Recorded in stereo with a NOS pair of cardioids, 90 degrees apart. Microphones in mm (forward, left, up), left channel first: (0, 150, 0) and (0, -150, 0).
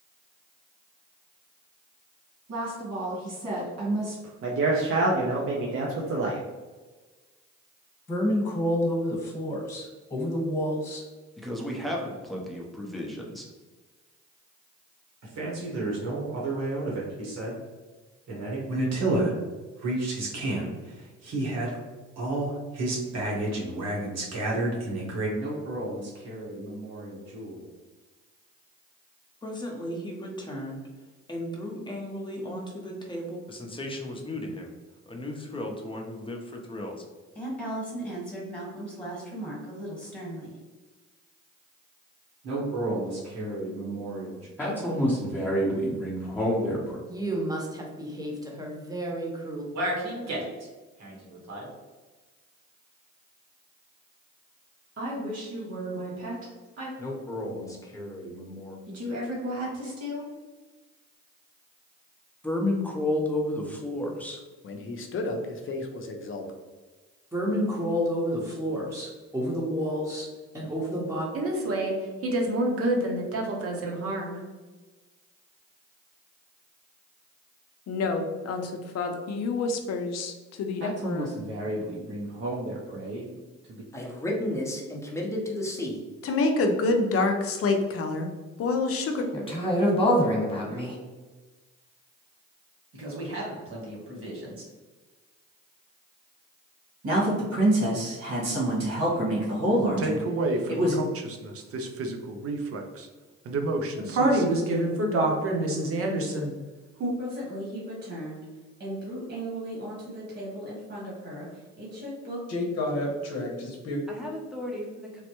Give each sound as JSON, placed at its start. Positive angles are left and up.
{"t": 2.5, "sound": "a woman speaking", "azimuth_deg": -60, "distance_m": 1.6}
{"t": 4.4, "sound": "a man speaking", "azimuth_deg": -50, "distance_m": 0.6}
{"t": 8.1, "sound": "a woman speaking", "azimuth_deg": 20, "distance_m": 1.3}
{"t": 11.4, "sound": "a man speaking", "azimuth_deg": 0, "distance_m": 0.6}
{"t": 15.2, "sound": "a man speaking", "azimuth_deg": -65, "distance_m": 1.3}
{"t": 18.7, "sound": "a man speaking", "azimuth_deg": -65, "distance_m": 1.2}
{"t": 25.4, "sound": "a man speaking", "azimuth_deg": -65, "distance_m": 1.1}
{"t": 29.4, "sound": "a woman speaking", "azimuth_deg": 15, "distance_m": 0.8}
{"t": 33.5, "sound": "a man speaking", "azimuth_deg": 20, "distance_m": 0.6}
{"t": 37.4, "sound": "a woman speaking", "azimuth_deg": 10, "distance_m": 1.3}
{"t": 42.4, "sound": "a man speaking", "azimuth_deg": -65, "distance_m": 1.3}
{"t": 44.6, "sound": "a man speaking", "azimuth_deg": 5, "distance_m": 0.8}
{"t": 47.1, "sound": "a woman speaking", "azimuth_deg": -15, "distance_m": 0.9}
{"t": 49.7, "sound": "a man speaking", "azimuth_deg": -65, "distance_m": 1.3}
{"t": 55.0, "sound": "a woman speaking", "azimuth_deg": -45, "distance_m": 0.9}
{"t": 57.0, "sound": "a man speaking", "azimuth_deg": 10, "distance_m": 1.0}
{"t": 58.9, "sound": "a woman speaking", "azimuth_deg": -70, "distance_m": 1.7}
{"t": 62.4, "sound": "a woman speaking", "azimuth_deg": 5, "distance_m": 0.7}
{"t": 64.6, "sound": "a man speaking", "azimuth_deg": 50, "distance_m": 0.6}
{"t": 67.3, "sound": "a woman speaking", "azimuth_deg": -5, "distance_m": 0.9}
{"t": 71.3, "sound": "a woman speaking", "azimuth_deg": -55, "distance_m": 0.9}
{"t": 77.9, "sound": "a woman speaking", "azimuth_deg": 65, "distance_m": 0.6}
{"t": 79.3, "sound": "a woman speaking", "azimuth_deg": 65, "distance_m": 0.5}
{"t": 80.8, "sound": "a man speaking", "azimuth_deg": -45, "distance_m": 0.7}
{"t": 83.9, "sound": "a man speaking", "azimuth_deg": 10, "distance_m": 0.7}
{"t": 86.2, "sound": "a woman speaking", "azimuth_deg": 55, "distance_m": 0.6}
{"t": 89.3, "sound": "a man speaking", "azimuth_deg": 20, "distance_m": 1.3}
{"t": 92.9, "sound": "a man speaking", "azimuth_deg": -50, "distance_m": 1.4}
{"t": 97.0, "sound": "a man speaking", "azimuth_deg": -65, "distance_m": 1.6}
{"t": 100.0, "sound": "a man speaking", "azimuth_deg": -55, "distance_m": 0.6}
{"t": 104.0, "sound": "a woman speaking", "azimuth_deg": -50, "distance_m": 1.0}
{"t": 107.2, "sound": "a woman speaking", "azimuth_deg": -40, "distance_m": 1.2}
{"t": 112.5, "sound": "a woman speaking", "azimuth_deg": 60, "distance_m": 0.8}
{"t": 114.1, "sound": "a woman speaking", "azimuth_deg": 0, "distance_m": 0.8}